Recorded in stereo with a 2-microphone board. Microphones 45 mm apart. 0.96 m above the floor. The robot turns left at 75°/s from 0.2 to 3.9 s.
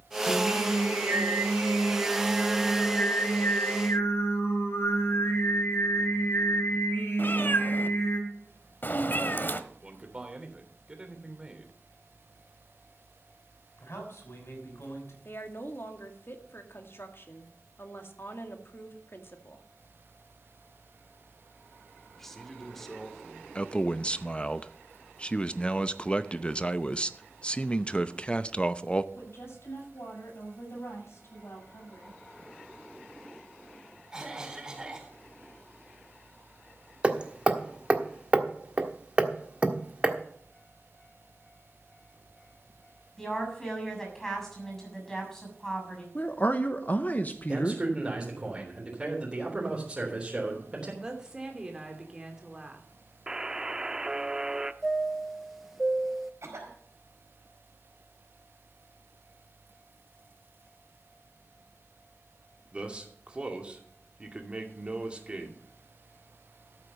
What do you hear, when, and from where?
0.3 s singing: 20° right, 5.5 m; by 8.2 s 70° left, 5.5 m
7.2 s a cat meowing: 50° left (ahead or behind), 1.0 m
9.8 s a man speaking: 20° right (ahead or behind), 2.5 m
13.8 s a man speaking: 80° left, 6 m
15.2 s a woman speaking: 60° left (ahead or behind), 1.9 m
22.1 s a man speaking: 5° left (ahead or behind), 2.5 m
23.6 s a man speaking: 25° left (ahead or behind), 0.7 m
29.1 s a woman speaking: 75° left (ahead or behind), 7.5 m
34.1 s a cough: 20° right (ahead or behind), 4 m
37.0 s hammering: 25° right (ahead or behind), 1.4 m
43.2 s a woman speaking: 10° left (ahead or behind), 6.5 m
46.1 s a man speaking: 40° left (ahead or behind), 0.9 m
47.5 s a man speaking: 25° right (ahead or behind), 3.5 m
51.0 s a woman speaking: 15° right (ahead or behind), 2.5 m
53.3 s a buzzer: 15° right (ahead or behind), 0.7 m
54.8 s a chime: centre (ahead or behind), 0.8 m
56.4 s a cough: 85° right, 5 m
62.7 s a man speaking: 25° right (ahead or behind), 2.5 m